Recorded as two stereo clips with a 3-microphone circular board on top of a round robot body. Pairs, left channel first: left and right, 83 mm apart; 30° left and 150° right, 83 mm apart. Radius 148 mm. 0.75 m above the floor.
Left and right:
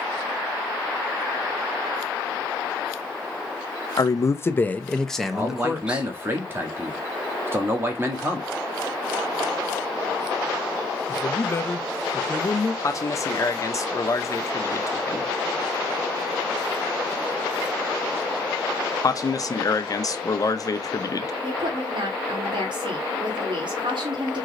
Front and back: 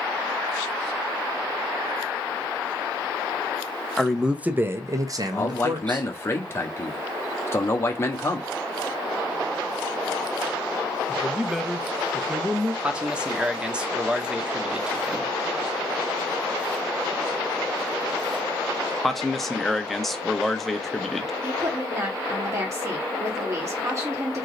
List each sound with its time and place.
4.0 s a man speaking: 115° left, 0.8 m; by 6.1 s 165° right, 1.3 m
5.3 s a man speaking: 30° right, 1.4 m
11.1 s a man speaking: 130° left, 0.9 m
12.8 s a man speaking: 130° left, 1.1 m
19.0 s a man speaking: 115° left, 1.0 m
21.4 s a woman speaking: 100° right, 2.0 m